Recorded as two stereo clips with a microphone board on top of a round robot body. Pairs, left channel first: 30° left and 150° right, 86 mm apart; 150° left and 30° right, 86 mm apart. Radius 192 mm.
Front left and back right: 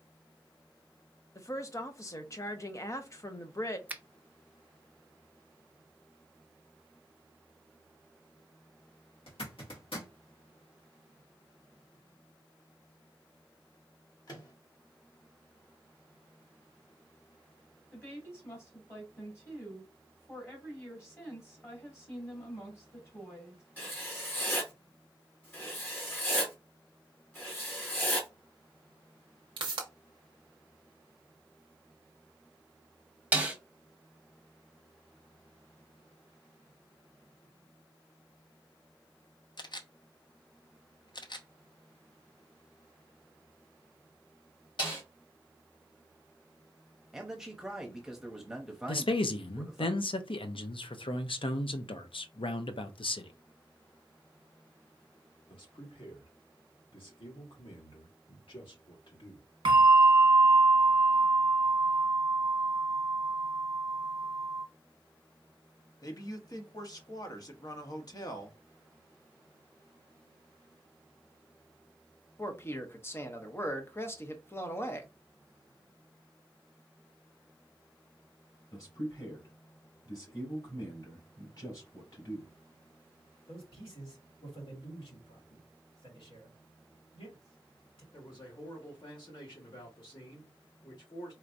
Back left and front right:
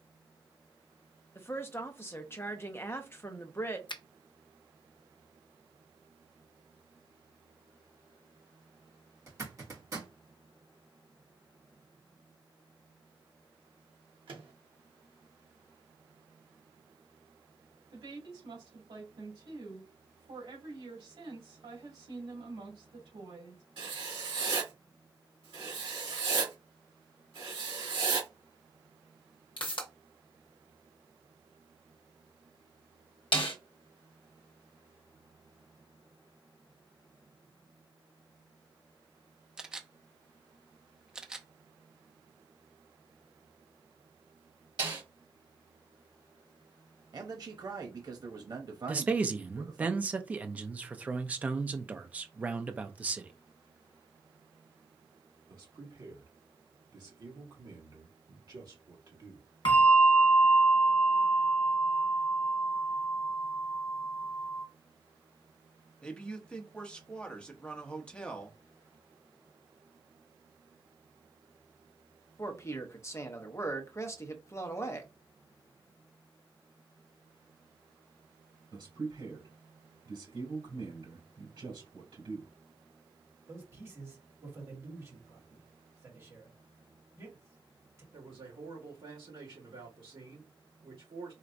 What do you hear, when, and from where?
1.4 s a woman speaking: 85° left, 0.6 m
3.9 s a finger snap: 140° left, 0.6 m
9.3 s a zipper: 20° left, 2 m
14.3 s a microwave: 15° right, 1.2 m
17.9 s a woman speaking: 30° right, 2 m
23.8 s writing: 40° right, 2 m
29.6 s a pop: 175° left, 0.6 m
33.3 s a snare drum: 140° left, 1.0 m
39.6 s a camera shutter: 50° left, 0.8 m
44.8 s a snare drum: 5° right, 2.5 m
47.1 s a man speaking: 65° right, 0.8 m
48.9 s a man speaking: 40° left, 0.6 m
55.5 s a man speaking: 10° left, 1.8 m
59.6 s a bell: straight behind, 1.0 m
66.0 s a man speaking: 70° left, 1.1 m
72.4 s a man speaking: 90° left, 0.8 m
78.7 s a man speaking: 10° right, 3.5 m
83.5 s a man speaking: 25° left, 2.5 m
88.1 s a man speaking: 5° right, 2 m